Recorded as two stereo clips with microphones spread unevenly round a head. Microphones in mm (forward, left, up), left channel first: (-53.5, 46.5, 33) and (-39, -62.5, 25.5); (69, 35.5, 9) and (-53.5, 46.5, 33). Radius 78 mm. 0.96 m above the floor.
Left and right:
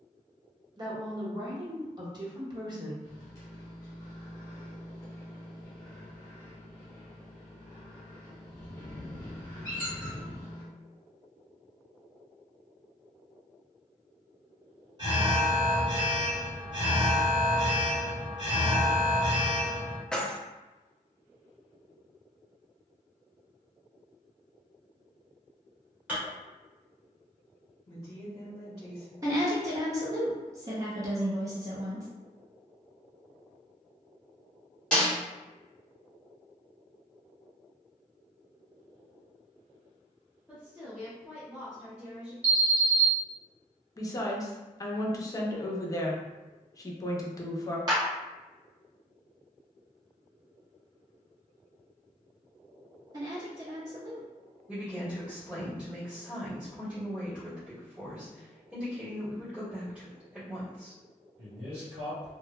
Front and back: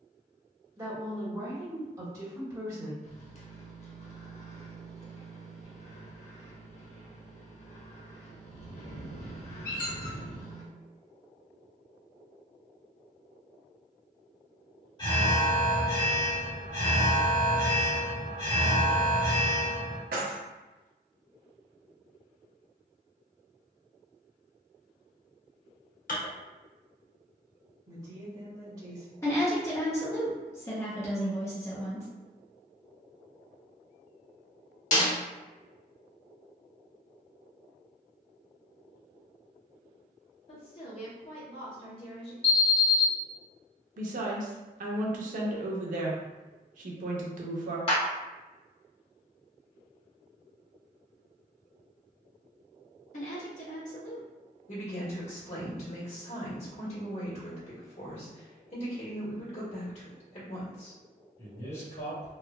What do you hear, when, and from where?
0.8 s a woman speaking: 115° right, 1.2 m
3.0 s a microwave: 30° left, 0.8 m
9.6 s a squeak: 15° right, 1.6 m
15.0 s an alarm: 40° right, 1.9 m
20.1 s keys jangling: straight behind, 0.6 m
26.1 s dishes clattering: straight ahead, 1.4 m
27.9 s a woman speaking: 130° left, 1.0 m
29.2 s a woman speaking: 45° right, 0.6 m
34.9 s a snare drum: 15° left, 0.9 m
40.5 s a woman speaking: 10° right, 0.7 m
42.4 s an alarm: 30° right, 1.1 m
44.0 s a woman speaking: 155° left, 0.7 m
47.9 s a clap: 35° right, 1.1 m
53.1 s a woman speaking: 25° right, 1.2 m
54.7 s a woman speaking: 5° right, 1.4 m
61.4 s a man speaking: 40° right, 1.7 m